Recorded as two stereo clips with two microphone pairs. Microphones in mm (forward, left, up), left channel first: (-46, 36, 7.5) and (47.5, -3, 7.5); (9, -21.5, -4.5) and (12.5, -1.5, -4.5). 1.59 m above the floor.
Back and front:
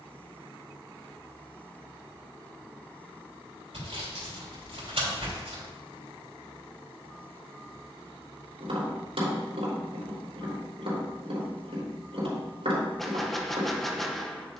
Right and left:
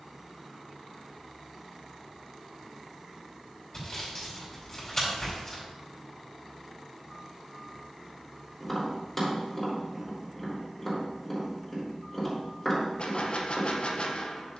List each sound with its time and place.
3.7 s sawing: 35° right, 3.5 m
8.6 s tapping: 20° right, 3.5 m
13.0 s a gunshot: 115° right, 0.8 m